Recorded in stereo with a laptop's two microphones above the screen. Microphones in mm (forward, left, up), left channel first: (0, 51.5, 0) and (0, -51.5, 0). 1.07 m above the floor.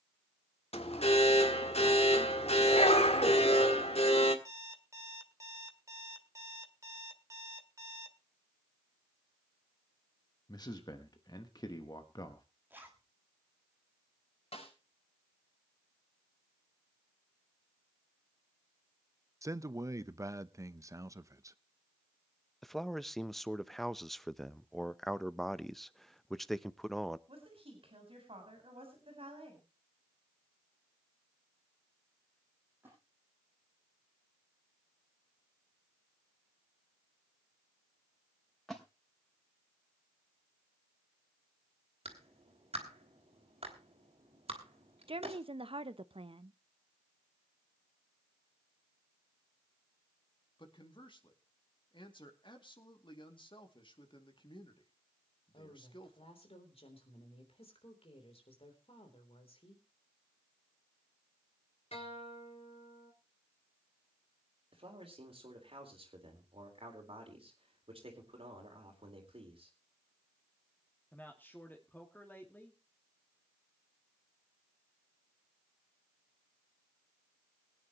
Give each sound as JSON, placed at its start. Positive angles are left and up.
{"t": 0.7, "sound": "an alarm", "side_deg": 80, "distance_m": 1.6}
{"t": 4.5, "sound": "an alarm clock", "side_deg": -30, "distance_m": 1.8}
{"t": 10.5, "sound": "a man speaking", "side_deg": 40, "distance_m": 1.2}
{"t": 12.7, "sound": "a zipper", "side_deg": -20, "distance_m": 1.8}
{"t": 14.5, "sound": "a snare drum", "side_deg": 80, "distance_m": 6.0}
{"t": 19.4, "sound": "a man speaking", "side_deg": -30, "distance_m": 0.8}
{"t": 22.6, "sound": "a man speaking", "side_deg": 5, "distance_m": 0.8}
{"t": 27.3, "sound": "a woman speaking", "side_deg": -65, "distance_m": 4.5}
{"t": 32.8, "sound": "a splash", "side_deg": -20, "distance_m": 7.5}
{"t": 38.7, "sound": "a splash", "side_deg": 5, "distance_m": 3.0}
{"t": 42.0, "sound": "a clap", "side_deg": -75, "distance_m": 3.0}
{"t": 45.1, "sound": "a woman speaking", "side_deg": -60, "distance_m": 0.8}
{"t": 50.6, "sound": "a man speaking", "side_deg": 55, "distance_m": 2.5}
{"t": 55.5, "sound": "a woman speaking", "side_deg": 70, "distance_m": 3.5}
{"t": 61.9, "sound": "a guitar", "side_deg": 80, "distance_m": 4.0}
{"t": 64.7, "sound": "a man speaking", "side_deg": -65, "distance_m": 3.5}
{"t": 71.1, "sound": "a man speaking", "side_deg": 20, "distance_m": 2.0}